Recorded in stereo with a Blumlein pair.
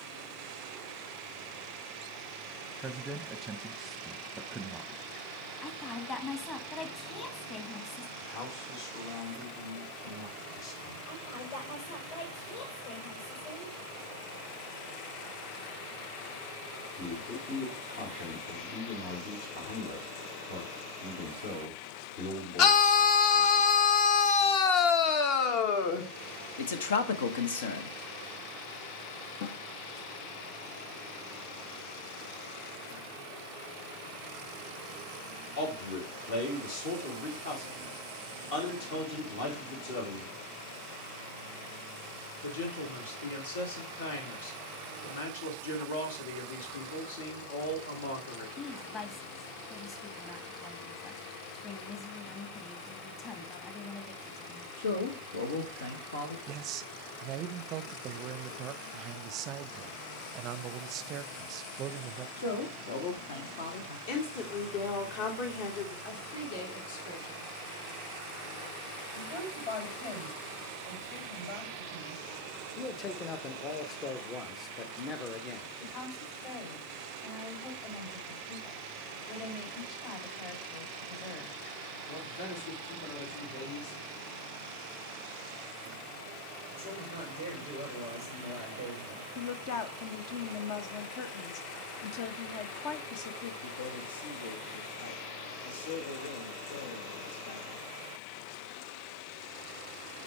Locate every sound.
2.8 s a man speaking: 10° right, 0.8 m
5.6 s a woman speaking: 25° left, 1.8 m
8.2 s a man speaking: 45° left, 2.5 m
11.1 s a woman speaking: 50° left, 4.5 m
17.0 s a man speaking: 70° left, 5 m
22.6 s a scream: 40° left, 1.2 m
26.6 s a man speaking: 60° left, 1.0 m
29.4 s a snare drum: 55° left, 0.9 m
35.6 s a man speaking: 60° left, 3 m
42.4 s a man speaking: 65° left, 2.5 m
48.6 s a woman speaking: 25° left, 1.9 m
54.8 s a man speaking: 70° left, 1.1 m
56.5 s a man speaking: 35° right, 0.6 m
62.4 s a man speaking: 55° left, 1.7 m
64.1 s a woman speaking: 55° left, 2.5 m
66.0 s a woman speaking: 65° left, 2.5 m
69.1 s a woman speaking: 70° left, 5.5 m
72.8 s a man speaking: 25° left, 0.9 m
75.8 s a woman speaking: 40° left, 2.5 m
82.1 s a man speaking: 65° left, 3 m
86.7 s a man speaking: 70° left, 5.5 m
89.3 s a woman speaking: 45° left, 0.9 m
93.6 s a man speaking: 65° left, 1.3 m